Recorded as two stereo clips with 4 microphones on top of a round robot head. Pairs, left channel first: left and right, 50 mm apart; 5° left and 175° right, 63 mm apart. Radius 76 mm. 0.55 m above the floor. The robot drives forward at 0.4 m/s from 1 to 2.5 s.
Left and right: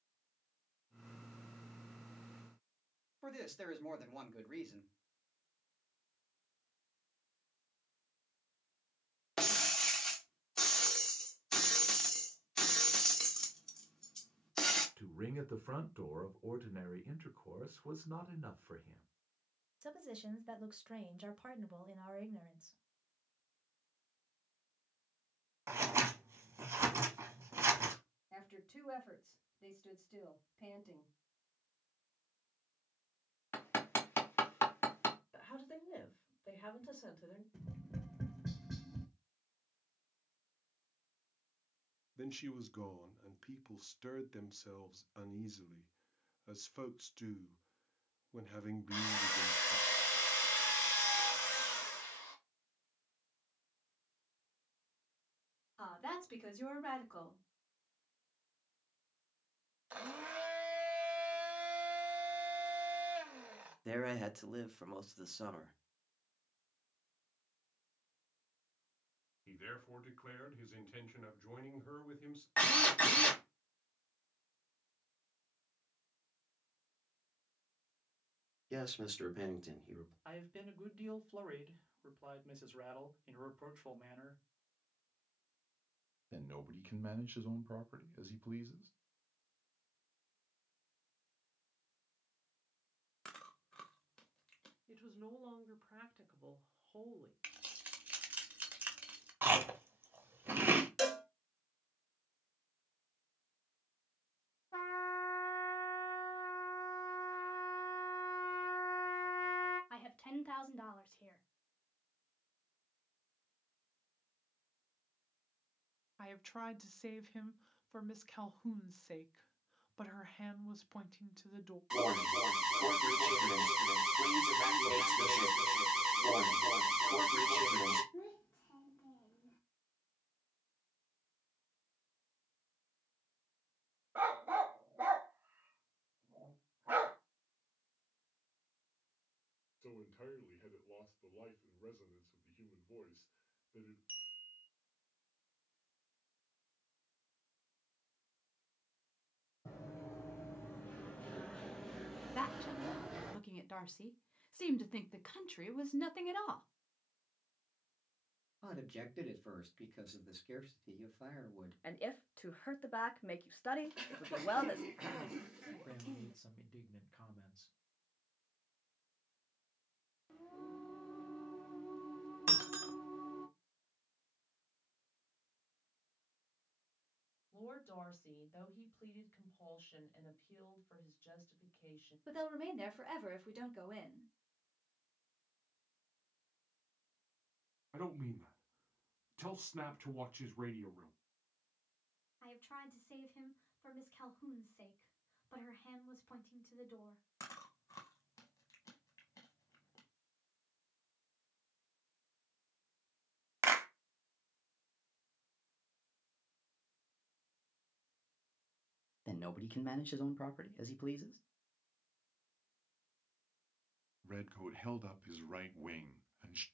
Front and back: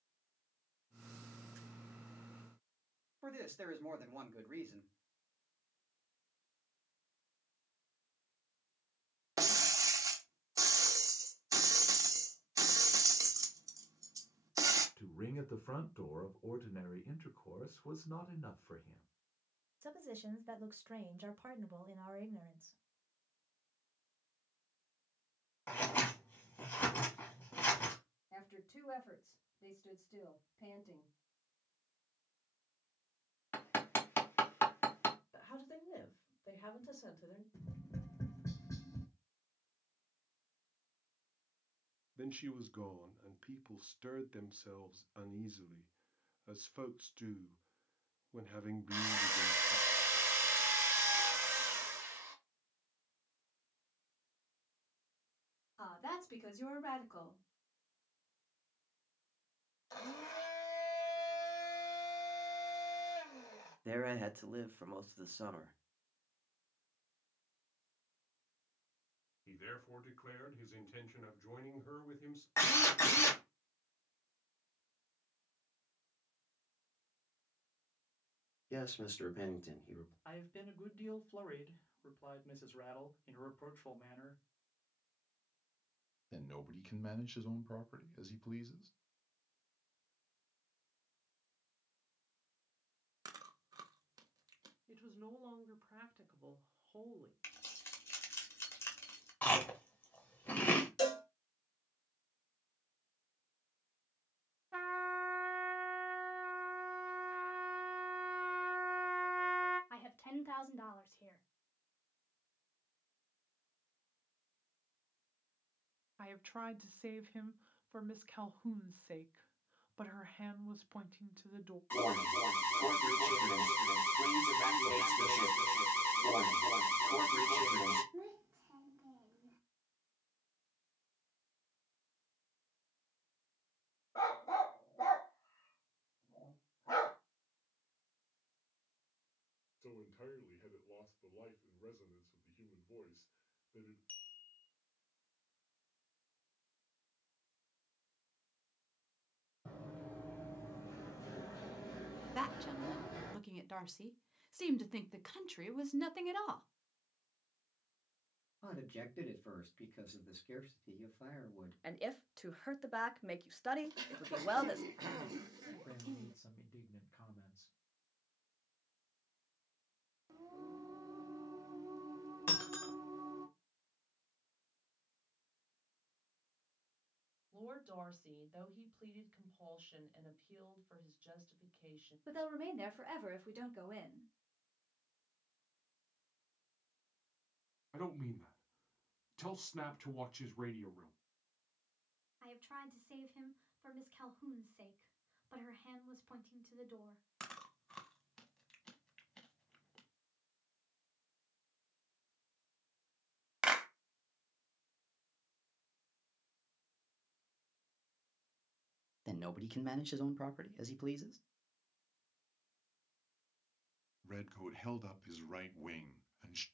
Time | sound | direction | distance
3.2 | a man speaking | 175° right | 1.3 m
9.4 | breaking glass | 170° left | 0.8 m
15.0 | a man speaking | 45° right | 1.6 m
19.8 | a woman speaking | 145° right | 1.1 m
25.7 | scissors | 60° right | 1.1 m
28.3 | a woman speaking | 15° left | 1.9 m
33.5 | hammering | 55° left | 1.0 m
35.3 | a woman speaking | 25° left | 1.9 m
37.5 | tapping | straight ahead | 1.7 m
42.2 | a man speaking | 170° right | 0.6 m
48.9 | a drill | 135° left | 1.3 m
55.8 | a woman speaking | 30° left | 1.9 m
59.9 | a blender | 30° right | 0.7 m
63.9 | a man speaking | 165° right | 0.8 m
69.5 | a man speaking | 30° left | 2 m
72.6 | a drill | 35° left | 2.0 m
78.7 | a man speaking | 15° right | 1.6 m
80.2 | a man speaking | 25° right | 1.6 m
86.3 | a man speaking | 75° right | 0.9 m
93.2 | chewing | 170° left | 0.6 m
94.9 | a woman speaking | 135° right | 0.8 m
97.4 | keys jangling | 35° right | 1.3 m
99.4 | chewing | 55° right | 1.0 m
101.0 | a cowbell | 10° right | 1.1 m
104.7 | a trumpet | 115° left | 0.5 m
109.9 | a woman speaking | 35° left | 1.5 m
116.2 | a woman speaking | 170° left | 0.7 m
121.9 | an alarm | 20° right | 1.4 m
128.1 | a child speaking | 130° left | 0.8 m
134.2 | a dog barking | 40° right | 0.7 m
139.8 | a man speaking | 40° left | 1.6 m
144.1 | a clink | 50° right | 0.8 m
149.7 | running footsteps | 75° left | 1.3 m
152.3 | a woman speaking | 105° left | 0.6 m
158.6 | a man speaking | 5° right | 1.5 m
161.8 | a woman speaking | 100° left | 0.7 m
163.8 | throat clearing | 165° right | 0.6 m
165.8 | a man speaking | 20° left | 1.0 m
170.3 | singing | 165° left | 0.8 m
172.5 | breaking glass | 55° right | 0.9 m
177.5 | a woman speaking | 120° left | 1.9 m
182.3 | a woman speaking | 145° right | 1.0 m
187.9 | a man speaking | 80° right | 1.2 m
192.4 | a woman speaking | 125° left | 2.0 m
197.4 | chewing | 85° left | 0.8 m
203.6 | a clap | 100° right | 0.8 m
209.3 | a man speaking | 100° left | 0.7 m
214.2 | a man speaking | 80° right | 0.7 m